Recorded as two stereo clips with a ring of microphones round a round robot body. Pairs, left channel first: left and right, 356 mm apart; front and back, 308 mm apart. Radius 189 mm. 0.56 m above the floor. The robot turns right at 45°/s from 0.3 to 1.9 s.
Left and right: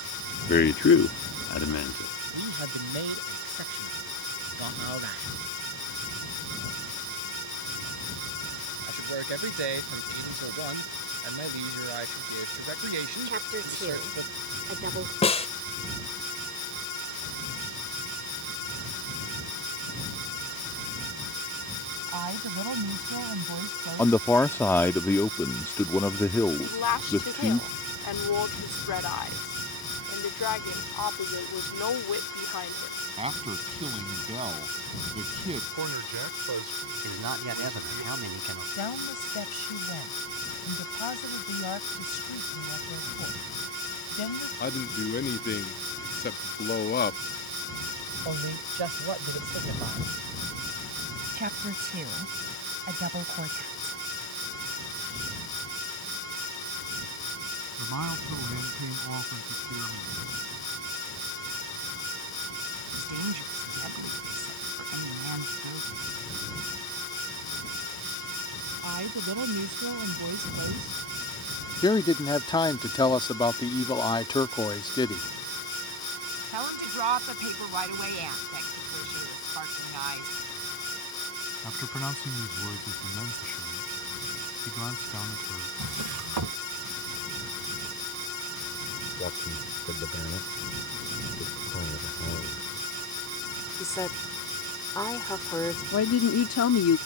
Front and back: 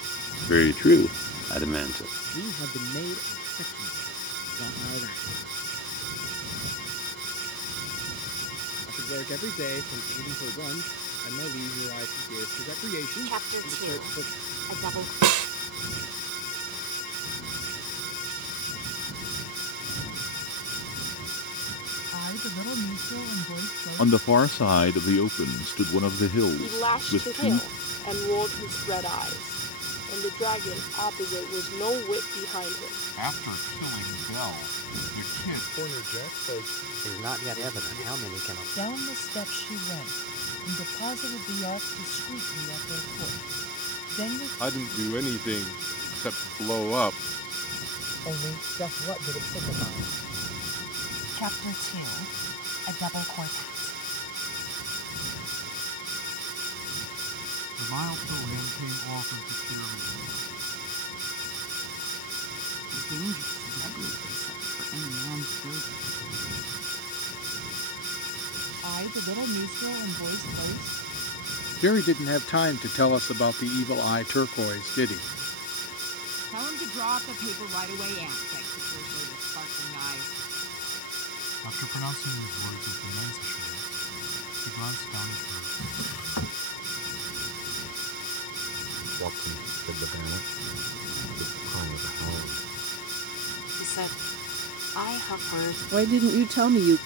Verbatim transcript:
Very true, Adamanta. We have been made exceptional from our rations. I should work every day from eight until one, and my leisure I should give to recreation. Chapter two. A double... On the far side of the open stood one of the hills. He lashed with the hill and rolled his red eyes, and the dragon opposite was no whit behind him. After killing Bell, the kid cornered Jack was... It is not yet evident how many can... Down the steps she went, and deposited the ark discreetly at their foot. Then the... I didn't do anything except blow up. Only just what did it signify? Chapter two. A double quartet. The milestone man came often to Pyramid. It's dangerous and ugly, they said, for any man to go to. I, the little minstrel in Boy's place? Jerry didn't have time to tell us about the Evil Eye turquoise, did he? Tell him to draw up the paper right away, Aunt, said Patricia with sparkling eyes. After pronouncing these words with the names of Charlotte, he glanced down at her. Watson, said the baronet, with the cry of a howl. He said, I have heard... Why didn't you tell me you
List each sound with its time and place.
0.5 s a man speaking: 30° left; by 2.1 s 95° left
2.3 s a man speaking: 70° right
8.9 s a man speaking: 70° right
13.2 s a woman speaking: 150° right
15.2 s a snare drum: 165° left
22.1 s a woman speaking: 55° right
24.0 s a man speaking: 10° left
26.6 s a woman speaking: 70° left
33.2 s a man speaking: 15° right
35.7 s a man speaking: 70° right
37.0 s a man speaking: 100° right
38.8 s a woman speaking: 70° left
44.6 s a man speaking: 80° left
48.2 s a man speaking: 80° right
51.4 s a woman speaking: 25° right
57.8 s a man speaking: 135° right
62.9 s a woman speaking: 95° right
68.8 s a woman speaking: 135° right
71.8 s a man speaking: 20° left
76.5 s a woman speaking: 105° right
81.6 s a man speaking: 5° left
85.8 s a drawer: 50° right
89.2 s a man speaking: 150° left
93.8 s a woman speaking: 10° left
95.9 s a woman speaking: 130° left